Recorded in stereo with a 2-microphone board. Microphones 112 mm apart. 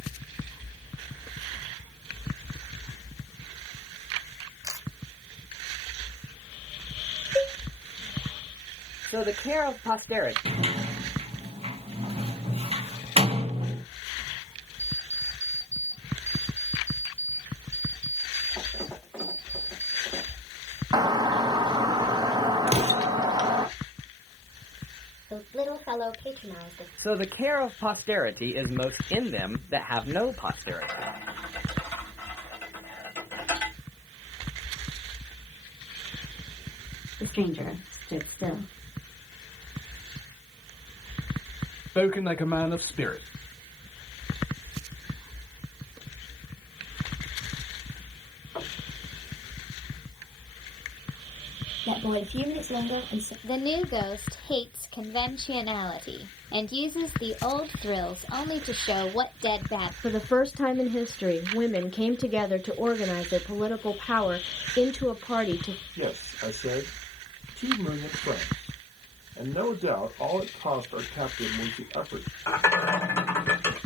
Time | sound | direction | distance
4.6 | a camera shutter | 30° right (ahead or behind) | 0.8 m
7.3 | a cowbell | 5° left (ahead or behind) | 0.7 m
9.1 | a man speaking | 15° right (ahead or behind) | 0.7 m
10.4 | a sliding door | 55° right (ahead or behind) | 0.8 m
14.8 | an alarm clock | 10° right (ahead or behind) | 2.5 m
20.9 | a doorbell | 35° right (ahead or behind) | 0.8 m
22.7 | an explosion | 65° right (ahead or behind) | 0.9 m
25.3 | a woman speaking | 20° right (ahead or behind) | 3 m
27.0 | a man speaking | 15° right (ahead or behind) | 0.6 m
30.7 | a rattle | 20° left (ahead or behind) | 2.5 m
37.2 | a woman speaking | 10° left (ahead or behind) | 1.8 m
42.0 | a man speaking | 15° left (ahead or behind) | 0.9 m
48.5 | knocking | 5° right (ahead or behind) | 2.5 m
51.9 | a woman speaking | 65° right (ahead or behind) | 1.0 m
53.4 | a woman speaking | 40° left (ahead or behind) | 0.6 m
60.0 | a woman speaking | 5° left (ahead or behind) | 0.6 m
66.0 | a man speaking | 60° right (ahead or behind) | 1.1 m
72.5 | a rattle | 20° left (ahead or behind) | 1.2 m